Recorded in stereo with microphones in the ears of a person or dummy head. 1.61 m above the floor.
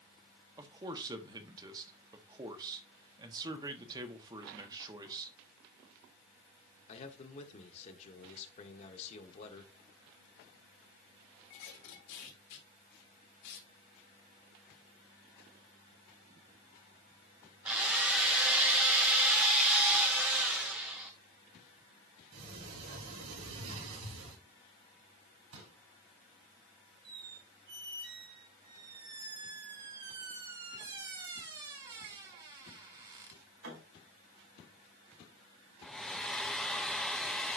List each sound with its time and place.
0.6 s a man speaking: 20° right (ahead or behind), 1.2 m
6.9 s a man speaking: 40° left (ahead or behind), 1.2 m
11.5 s tape being pulled: 65° left (ahead or behind), 2 m
17.6 s a drill: 10° right (ahead or behind), 1.0 m
22.3 s a sliding door: 80° right, 4 m
25.5 s a pop: 80° right, 6.5 m
27.1 s a squeak: 20° right (ahead or behind), 0.9 m
33.6 s a thud: 75° right (ahead or behind), 5.5 m
35.8 s a hair dryer: centre (ahead or behind), 0.5 m